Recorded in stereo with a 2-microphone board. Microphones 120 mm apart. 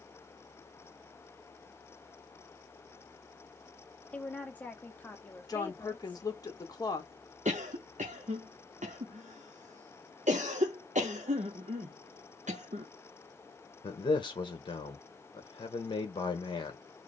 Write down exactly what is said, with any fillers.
They were not exactly popular John favorites. Perkins looked at the cloth. But this was a dome, a heaven made by man.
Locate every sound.
4.1 s a woman speaking: 15° left (ahead or behind), 1.2 m
5.5 s a woman speaking: 35° left (ahead or behind), 1.1 m
7.5 s a cough: 90° right, 0.7 m
13.8 s a man speaking: 40° left (ahead or behind), 1.1 m